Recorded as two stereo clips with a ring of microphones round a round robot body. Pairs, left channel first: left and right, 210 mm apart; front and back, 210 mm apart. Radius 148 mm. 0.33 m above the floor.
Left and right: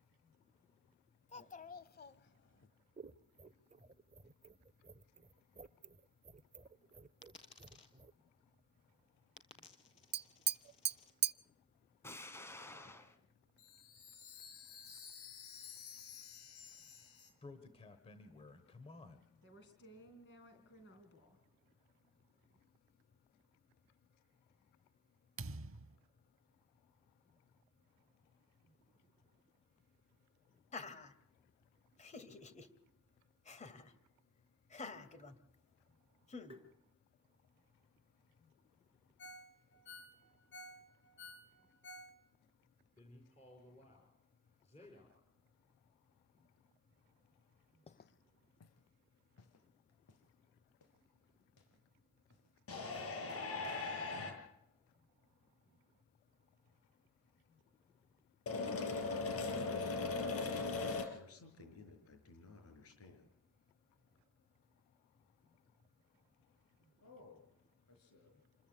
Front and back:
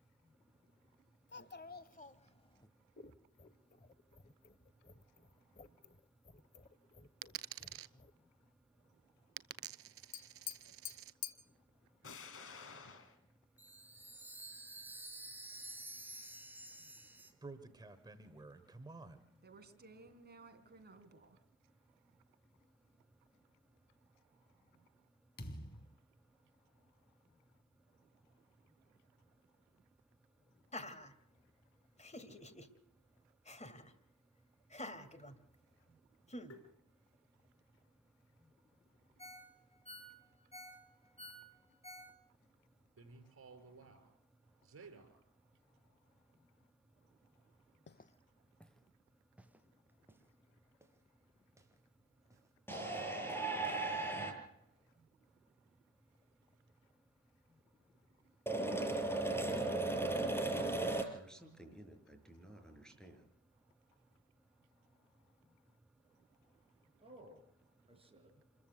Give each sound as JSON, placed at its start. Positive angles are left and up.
{"t": 1.3, "sound": "a child speaking", "azimuth_deg": 35, "distance_m": 1.4}
{"t": 3.0, "sound": "scissors", "azimuth_deg": -50, "distance_m": 0.6}
{"t": 7.2, "sound": "a dropped coin", "azimuth_deg": 160, "distance_m": 0.6}
{"t": 10.1, "sound": "tapping", "azimuth_deg": -45, "distance_m": 0.5}
{"t": 12.0, "sound": "an explosion", "azimuth_deg": 10, "distance_m": 2.0}
{"t": 13.6, "sound": "a chime", "azimuth_deg": 100, "distance_m": 4.0}
{"t": 17.4, "sound": "a man speaking", "azimuth_deg": 125, "distance_m": 1.6}
{"t": 19.4, "sound": "a woman speaking", "azimuth_deg": 140, "distance_m": 3.0}
{"t": 25.4, "sound": "a thud", "azimuth_deg": -60, "distance_m": 0.6}
{"t": 30.7, "sound": "laughter", "azimuth_deg": 45, "distance_m": 2.0}
{"t": 36.5, "sound": "tapping", "azimuth_deg": -25, "distance_m": 4.0}
{"t": 39.2, "sound": "a ringtone", "azimuth_deg": 60, "distance_m": 5.0}
{"t": 43.0, "sound": "a man speaking", "azimuth_deg": 160, "distance_m": 6.0}
{"t": 47.9, "sound": "footsteps", "azimuth_deg": 25, "distance_m": 0.6}
{"t": 52.7, "sound": "a shout", "azimuth_deg": 80, "distance_m": 8.5}
{"t": 58.5, "sound": "a drill", "azimuth_deg": 80, "distance_m": 4.0}
{"t": 61.1, "sound": "a man speaking", "azimuth_deg": 85, "distance_m": 5.5}
{"t": 67.0, "sound": "a man speaking", "azimuth_deg": 115, "distance_m": 6.0}